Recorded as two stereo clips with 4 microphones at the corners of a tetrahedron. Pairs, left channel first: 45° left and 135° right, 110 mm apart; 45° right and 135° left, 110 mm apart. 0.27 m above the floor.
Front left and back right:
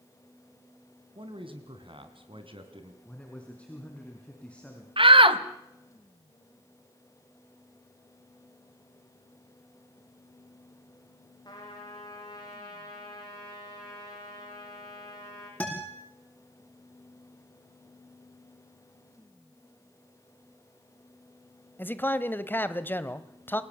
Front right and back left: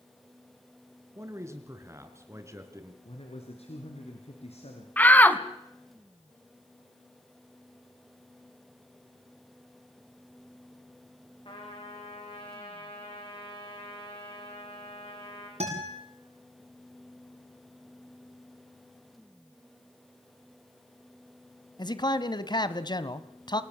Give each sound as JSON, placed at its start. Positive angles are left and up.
{"t": 1.1, "sound": "a man speaking", "azimuth_deg": -165, "distance_m": 3.5}
{"t": 3.0, "sound": "a man speaking", "azimuth_deg": -35, "distance_m": 3.0}
{"t": 5.0, "sound": "a shout", "azimuth_deg": -115, "distance_m": 1.8}
{"t": 11.4, "sound": "a trumpet", "azimuth_deg": -5, "distance_m": 5.5}
{"t": 15.6, "sound": "a guitar", "azimuth_deg": 120, "distance_m": 8.5}
{"t": 21.8, "sound": "a man speaking", "azimuth_deg": -20, "distance_m": 1.4}